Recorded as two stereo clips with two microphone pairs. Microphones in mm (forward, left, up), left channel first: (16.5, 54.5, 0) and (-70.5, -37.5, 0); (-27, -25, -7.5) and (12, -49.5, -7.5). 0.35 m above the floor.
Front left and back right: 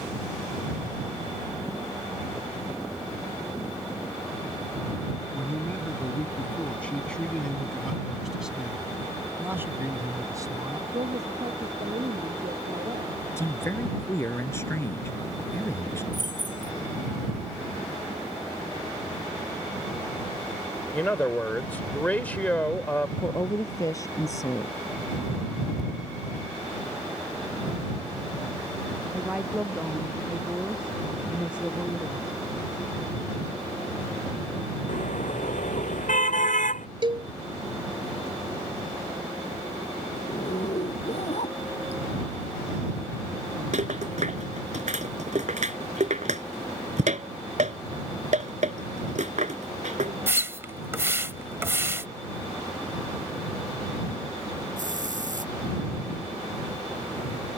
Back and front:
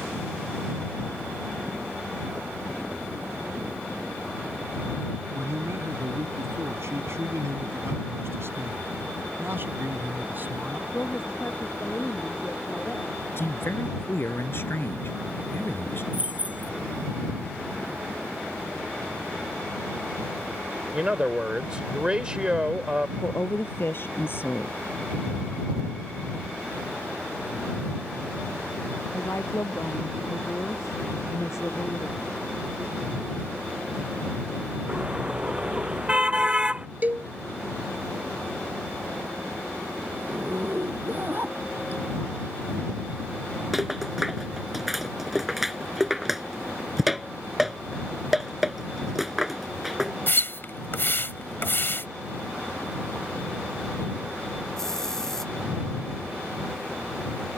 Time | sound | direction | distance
5.3 | a man speaking | 20° right | ?
10.9 | a woman speaking | 165° right | ?
13.4 | a man speaking | 115° left | ?
16.1 | keys jangling | 85° right | ?
20.9 | a man speaking | 10° right | ?
23.2 | a woman speaking | 110° left | ?
29.1 | a woman speaking | 145° left | ?
34.9 | a car horn | 40° left | ?
37.0 | a cowbell | 85° right | ?
40.2 | a zipper | 15° left | ?
43.7 | a rattle | 115° right | ?
50.3 | a splash | 160° left | ?
54.8 | a hiss | 130° right | ?